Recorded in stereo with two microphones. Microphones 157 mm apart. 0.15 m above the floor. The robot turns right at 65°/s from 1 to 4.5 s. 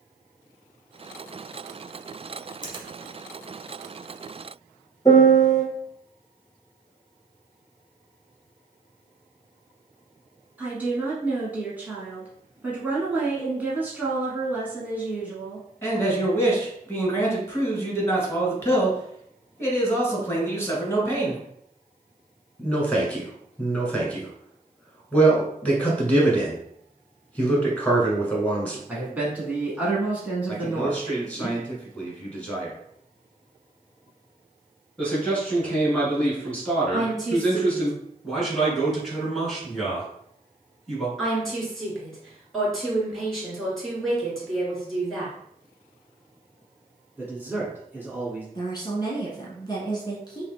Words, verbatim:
I do not know, dear child, but run away and give Estrella her lesson as usual. And as your wish being granted proves you did not swallow the pill, it is also plain that you suffered no pain. No thank you. No thank you. Well, they cut the dividend. He looked at Carvin with a wan. I have been to the uttermost ends of the north. I can illustrate it scientifically if you desire. The suggestion came, I believe, from Stoddard, whose interest in... Why should I go to Chermashnya? You are... I am too stupid, or too impatient, or too wicked to be able to do that. The dessert is always... There are so many of them. That is the key.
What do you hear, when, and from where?
2.6 s a finger snap: 30° right (ahead or behind), 1.1 m
5.0 s a piano: 20° left (ahead or behind), 1.0 m
10.6 s a woman speaking: 10° right (ahead or behind), 1.4 m
15.8 s a man speaking: 15° left (ahead or behind), 1.4 m
22.6 s a man speaking: 10° left (ahead or behind), 1.2 m
28.9 s a man speaking: 10° right (ahead or behind), 1.1 m
30.5 s a man speaking: 10° left (ahead or behind), 1.3 m
35.0 s a man speaking: 10° left (ahead or behind), 2.0 m
36.9 s a woman speaking: 5° right (ahead or behind), 1.8 m
38.2 s a man speaking: centre (ahead or behind), 2 m
41.2 s a woman speaking: 5° left (ahead or behind), 2 m
47.2 s a man speaking: 10° right (ahead or behind), 1.6 m
48.5 s a woman speaking: 30° left (ahead or behind), 1.3 m